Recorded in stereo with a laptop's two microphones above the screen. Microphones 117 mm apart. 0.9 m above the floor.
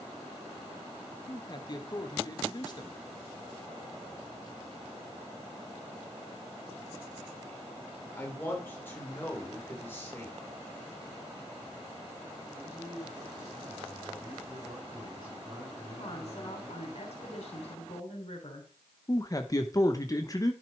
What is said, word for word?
At the accord, he introduced them. I want to know if it is safe. On set off on an expedition to the Golden River. Who had the authority to introduce?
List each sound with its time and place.
1.3 s a man speaking: 35° left (ahead or behind), 1.4 m
8.2 s a man speaking: 20° left (ahead or behind), 3 m
12.5 s a man speaking: 25° right (ahead or behind), 5.5 m
16.0 s a woman speaking: 65° left (ahead or behind), 3.5 m
19.1 s a man speaking: 30° left (ahead or behind), 0.7 m